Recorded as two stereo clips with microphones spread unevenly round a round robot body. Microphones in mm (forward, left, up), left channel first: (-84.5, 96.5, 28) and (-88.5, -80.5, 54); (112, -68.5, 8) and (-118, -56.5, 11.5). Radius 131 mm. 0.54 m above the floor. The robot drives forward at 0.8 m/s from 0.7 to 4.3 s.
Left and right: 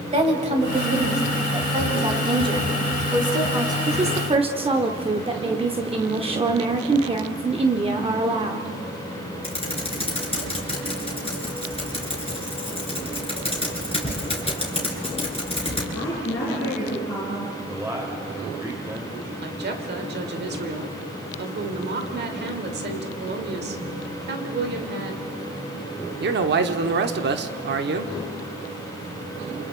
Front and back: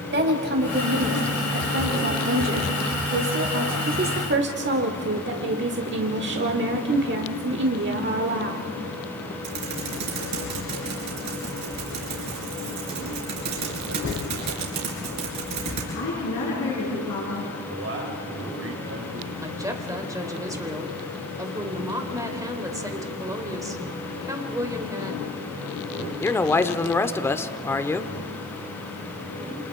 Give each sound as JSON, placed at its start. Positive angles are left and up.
{"t": 0.1, "sound": "a woman speaking", "azimuth_deg": -145, "distance_m": 4.0}
{"t": 3.9, "sound": "a woman speaking", "azimuth_deg": -140, "distance_m": 1.1}
{"t": 9.4, "sound": "typing on a keyboard", "azimuth_deg": 145, "distance_m": 4.5}
{"t": 15.9, "sound": "a woman speaking", "azimuth_deg": 10, "distance_m": 6.0}
{"t": 17.7, "sound": "a man speaking", "azimuth_deg": -165, "distance_m": 3.0}
{"t": 19.4, "sound": "a woman speaking", "azimuth_deg": -110, "distance_m": 2.5}
{"t": 26.2, "sound": "a man speaking", "azimuth_deg": -80, "distance_m": 1.2}